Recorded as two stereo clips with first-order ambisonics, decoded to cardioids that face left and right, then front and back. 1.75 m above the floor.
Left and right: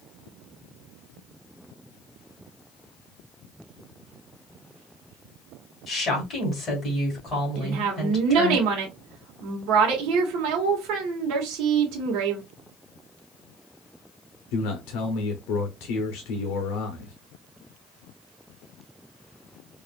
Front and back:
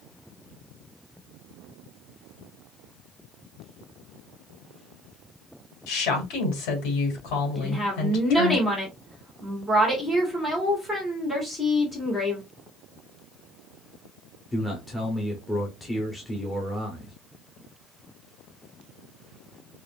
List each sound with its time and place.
5.9 s a woman speaking: 25° left, 2.5 m
7.6 s a woman speaking: 90° right, 1.4 m
14.5 s a man speaking: 80° left, 0.8 m